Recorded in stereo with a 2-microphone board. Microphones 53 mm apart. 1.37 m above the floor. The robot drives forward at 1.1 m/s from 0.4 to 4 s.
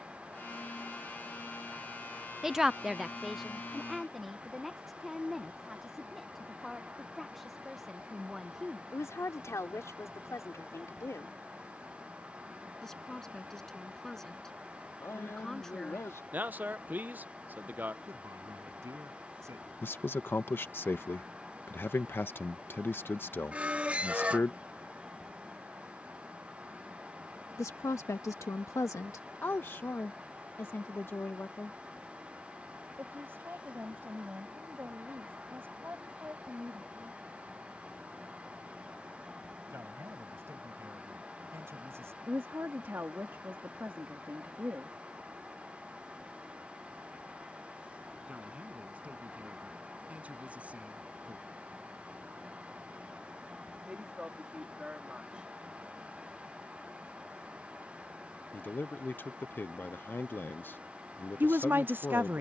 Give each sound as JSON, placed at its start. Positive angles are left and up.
{"t": 2.4, "sound": "a woman speaking", "side_deg": -5}
{"t": 8.9, "sound": "a woman speaking", "side_deg": 65}
{"t": 12.8, "sound": "a woman speaking", "side_deg": 10}
{"t": 15.0, "sound": "a man speaking", "side_deg": 60}
{"t": 16.3, "sound": "a man speaking", "side_deg": -35}
{"t": 18.1, "sound": "a man speaking", "side_deg": -70}
{"t": 19.8, "sound": "a man speaking", "side_deg": 45}
{"t": 23.5, "sound": "a squeak", "side_deg": -25}
{"t": 27.6, "sound": "a woman speaking", "side_deg": 80}
{"t": 29.4, "sound": "a woman speaking", "side_deg": 50}
{"t": 33.0, "sound": "a woman speaking", "side_deg": -45}
{"t": 39.7, "sound": "a man speaking", "side_deg": -55}
{"t": 42.2, "sound": "a woman speaking", "side_deg": -45}
{"t": 48.3, "sound": "a man speaking", "side_deg": -25}
{"t": 53.9, "sound": "a woman speaking", "side_deg": -20}
{"t": 58.5, "sound": "a man speaking", "side_deg": 40}
{"t": 61.4, "sound": "a woman speaking", "side_deg": -40}